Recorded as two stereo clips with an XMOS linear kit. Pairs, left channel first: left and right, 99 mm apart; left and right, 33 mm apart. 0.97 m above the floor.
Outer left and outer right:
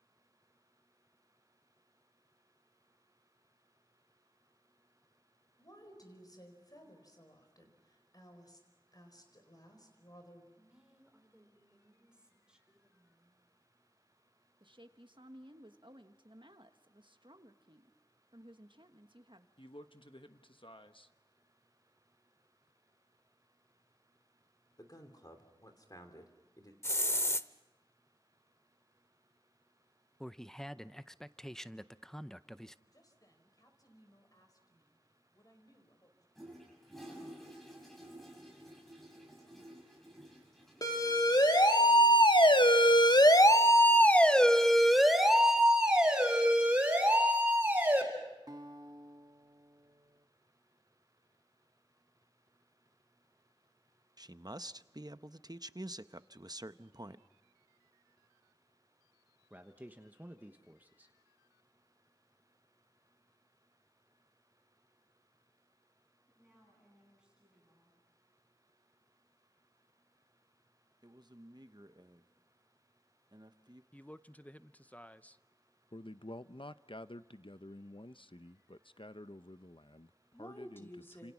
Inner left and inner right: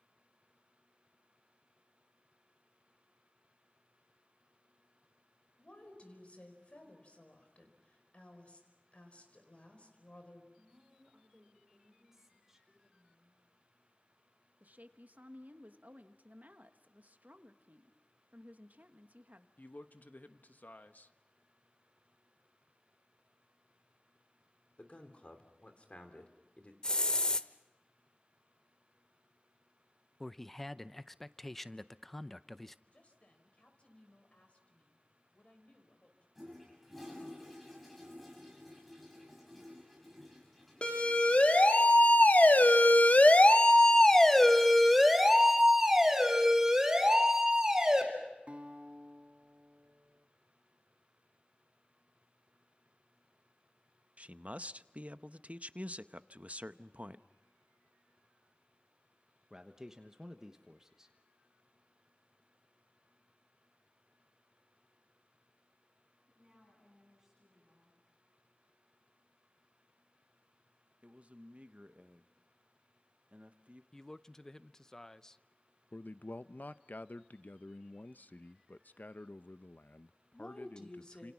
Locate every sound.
5.6 s a woman speaking: 40° left (ahead or behind), 4.5 m
10.6 s a woman speaking: 10° right (ahead or behind), 4 m
14.6 s a woman speaking: 55° right (ahead or behind), 1.3 m
19.6 s a man speaking: 60° left (ahead or behind), 1.2 m
24.8 s a man speaking: 40° left (ahead or behind), 3 m
26.8 s a hiss: 25° left (ahead or behind), 0.7 m
30.2 s a man speaking: 5° left (ahead or behind), 0.6 m
32.9 s a woman speaking: 40° left (ahead or behind), 4 m
36.4 s a toilet flushing: 5° left (ahead or behind), 7 m
40.8 s a siren: 40° left (ahead or behind), 2.5 m; by 48.1 s 15° right (ahead or behind), 4.5 m
48.5 s a guitar: 45° right (ahead or behind), 1.4 m
54.2 s a man speaking: 40° right (ahead or behind), 0.7 m
59.5 s a man speaking: 20° right (ahead or behind), 1.1 m
66.3 s a woman speaking: 10° right (ahead or behind), 10 m
71.0 s a man speaking: 45° right (ahead or behind), 1.0 m
73.9 s a man speaking: 15° left (ahead or behind), 0.6 m
75.9 s a man speaking: 60° left (ahead or behind), 0.6 m
80.3 s a woman speaking: 20° left (ahead or behind), 2.5 m